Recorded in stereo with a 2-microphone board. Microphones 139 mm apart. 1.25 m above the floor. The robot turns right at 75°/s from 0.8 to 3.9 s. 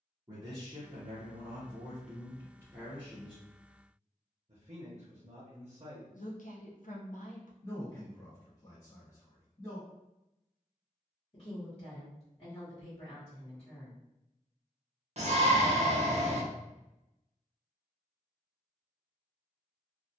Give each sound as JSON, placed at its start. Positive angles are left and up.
{"t": 0.3, "sound": "a man speaking", "azimuth_deg": -150, "distance_m": 0.7}
{"t": 4.5, "sound": "a man speaking", "side_deg": -45, "distance_m": 0.6}
{"t": 6.1, "sound": "a woman speaking", "side_deg": 70, "distance_m": 0.7}
{"t": 7.6, "sound": "a man speaking", "side_deg": 25, "distance_m": 1.4}
{"t": 11.3, "sound": "a woman speaking", "side_deg": 40, "distance_m": 1.0}
{"t": 15.2, "sound": "a shout", "side_deg": -55, "distance_m": 0.5}